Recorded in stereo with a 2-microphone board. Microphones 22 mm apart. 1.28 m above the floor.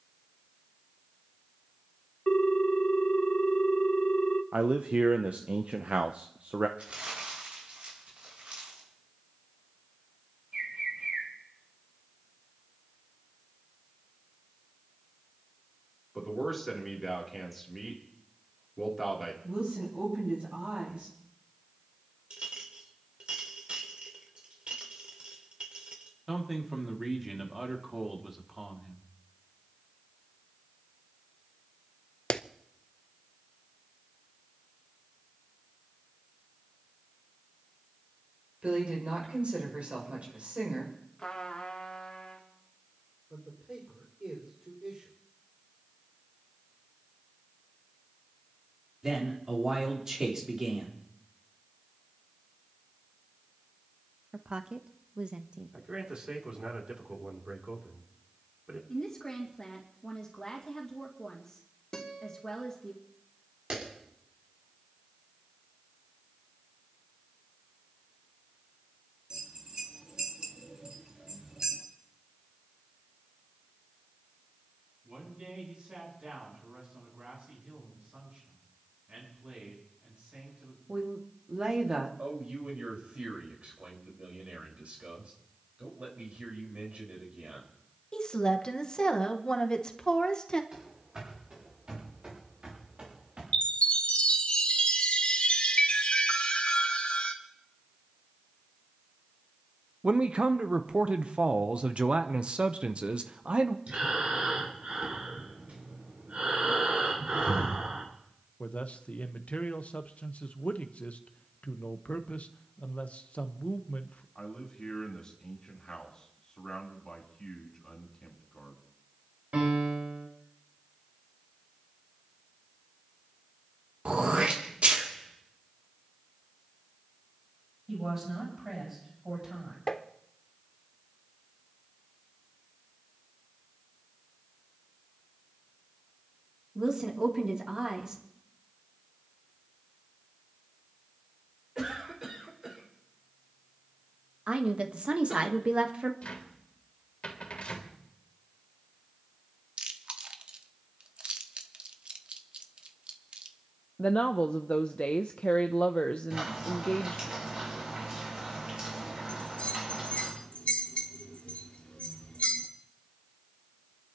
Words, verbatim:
I live here in this ancient house, surrounded. But the worst enemy thou canst meet, wilt thou thy Wilson opened his eyes. Something from the region of utter cold was upon him. Billy did not consider herself much of a singer. But the paper is to issue. Then a wild chase began. Her pocket was empty. I grant the safe was not a difficult one to break open. But it... In this grand plan, one is glad to have Dwarf once, as well as the... One day he sat down to rest on a grassy hill in the sunshine, and played and sang to the... We'll lay that. Oh, you and your theory, exclaimed the millionaire in disgust. Don't let me hear you mention it again. He slept in the cellar of one of its poorest ten... When we come to reported falls of gelatinous substances, I'd... For thus the immaterial substances would exist to no purpose unless some movement... I live here in this ancient house, surrounded by huge, unkempt gardens. He was not pressed for time. Wilson opened his eyes. I knew that the sunny side would be left for... The novels of those days carried lovers and engaged...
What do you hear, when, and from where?
2.3 s a ringtone: 55° left (ahead or behind), 0.7 m
4.5 s a man speaking: 70° right (ahead or behind), 0.6 m
6.8 s crumpling: 65° right (ahead or behind), 7.5 m
10.5 s a bird: 45° right (ahead or behind), 9 m
16.1 s a man speaking: centre (ahead or behind), 3 m
19.4 s a woman speaking: 60° right (ahead or behind), 9.5 m
22.3 s a clink: 50° right (ahead or behind), 2.5 m
26.3 s a man speaking: 5° right (ahead or behind), 2 m
32.3 s a clap: 50° left (ahead or behind), 0.6 m
38.6 s a woman speaking: 65° right (ahead or behind), 6 m
41.2 s a trumpet: 40° left (ahead or behind), 1.6 m
43.3 s a man speaking: 25° right (ahead or behind), 5 m
49.0 s a man speaking: 25° right (ahead or behind), 3.5 m
54.3 s a woman speaking: 45° right (ahead or behind), 0.8 m
55.7 s a man speaking: 45° right (ahead or behind), 3 m
58.9 s a woman speaking: 25° left (ahead or behind), 2 m
61.9 s a guitar: 35° left (ahead or behind), 2 m
63.7 s a clap: 50° right (ahead or behind), 7 m
69.3 s a bell: 35° right (ahead or behind), 1.5 m
75.0 s a man speaking: 55° right (ahead or behind), 9.5 m
80.9 s a woman speaking: 35° right (ahead or behind), 2 m
82.2 s a man speaking: 70° right (ahead or behind), 4.5 m
88.1 s a woman speaking: 30° left (ahead or behind), 1.3 m
90.7 s running footsteps: 35° right (ahead or behind), 9 m; by 93.4 s 60° right (ahead or behind), 7.5 m
93.5 s a chime: 70° left (ahead or behind), 1.9 m
100.0 s a man speaking: 55° right (ahead or behind), 0.7 m
103.9 s breathing: 80° right, 5 m
108.6 s a man speaking: 80° left, 1.0 m
114.3 s a man speaking: 30° left (ahead or behind), 3.5 m
119.5 s a piano: 80° right, 5.5 m
124.0 s throat clearing: 70° right (ahead or behind), 2.5 m
127.9 s a woman speaking: 20° right (ahead or behind), 10 m
129.9 s tapping: 30° left (ahead or behind), 1.0 m
136.8 s a woman speaking: 35° right (ahead or behind), 3 m
141.8 s a cough: 30° right (ahead or behind), 5.5 m
144.5 s a woman speaking: 60° right (ahead or behind), 1.2 m
146.2 s a cupboard door: 60° left (ahead or behind), 3 m
149.8 s chewing: 50° right (ahead or behind), 1.0 m
154.0 s a woman speaking: 60° left (ahead or behind), 0.5 m
156.3 s frying: 40° right (ahead or behind), 9 m
159.3 s a bell: 65° left (ahead or behind), 1.5 m